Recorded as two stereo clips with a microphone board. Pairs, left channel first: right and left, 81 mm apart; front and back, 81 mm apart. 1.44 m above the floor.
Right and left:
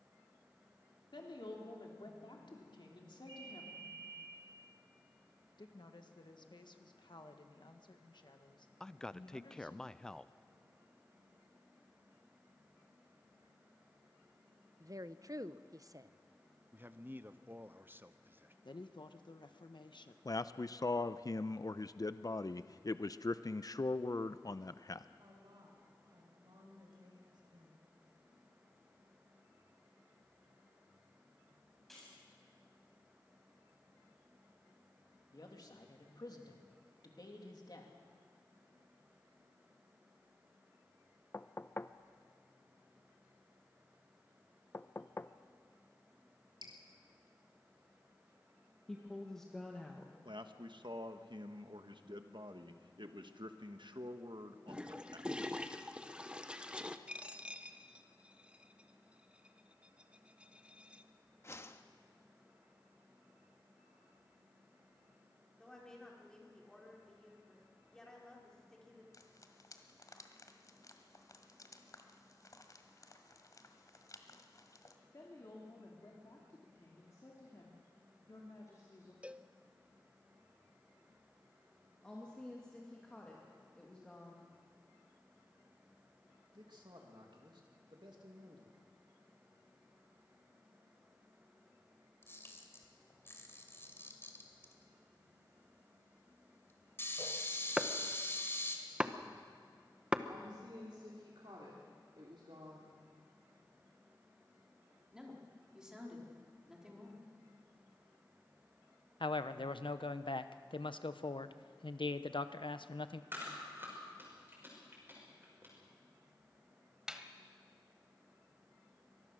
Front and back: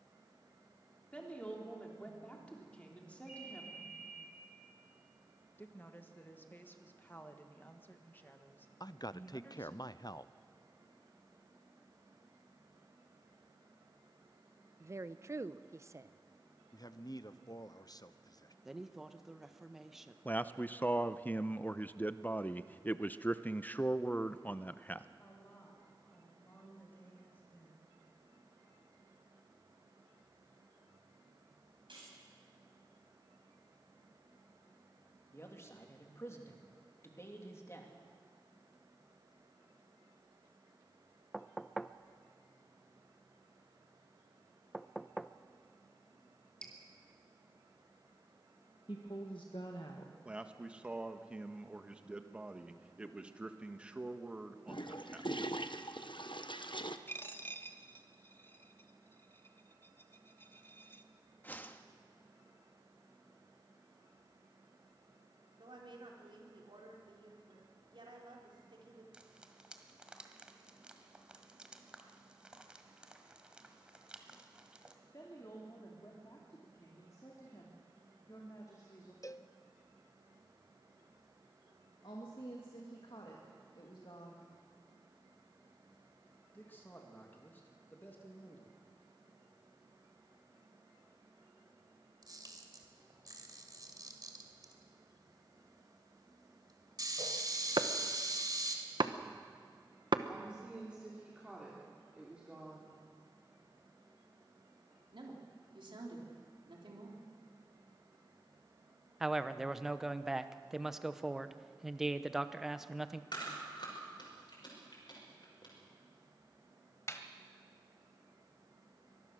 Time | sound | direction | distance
1.1 | a woman speaking | 75° right | 3 m
3.2 | a ringtone | 105° left | 8 m
5.6 | a woman speaking | 65° right | 1.5 m
8.8 | a man speaking | 10° right | 0.5 m
14.8 | a woman speaking | 130° left | 0.6 m
16.7 | a man speaking | 30° left | 0.7 m
18.6 | a woman speaking | 95° right | 0.8 m
20.2 | a man speaking | 65° right | 0.5 m
25.2 | a woman speaking | 65° left | 6 m
31.9 | keys jangling | 175° right | 8 m
35.3 | a man speaking | 55° right | 3 m
41.3 | knocking | 85° right | 0.5 m
46.6 | dripping | 80° left | 3 m
48.9 | a woman speaking | 5° right | 1.5 m
50.2 | a man speaking | 105° left | 1.2 m
54.7 | a toilet flushing | 10° left | 0.8 m
57.1 | a dropped coin | 25° left | 1.0 m
61.4 | a whoosh | 55° right | 0.9 m
65.6 | a woman speaking | 175° right | 4 m
69.1 | frying | 105° right | 1.7 m
75.1 | a woman speaking | 45° right | 2.5 m
79.2 | a cowbell | 20° left | 0.6 m
82.0 | a woman speaking | 10° right | 2.5 m
86.5 | a man speaking | 65° left | 2 m
92.2 | a camera shutter | 150° right | 2.5 m
97.8 | chopping | 170° left | 0.9 m
100.3 | a woman speaking | 105° left | 3 m
105.1 | a woman speaking | 170° left | 3.5 m
109.2 | a man speaking | 95° right | 0.8 m
113.3 | chewing | 25° left | 6.5 m
117.1 | a snare drum | 10° left | 1.5 m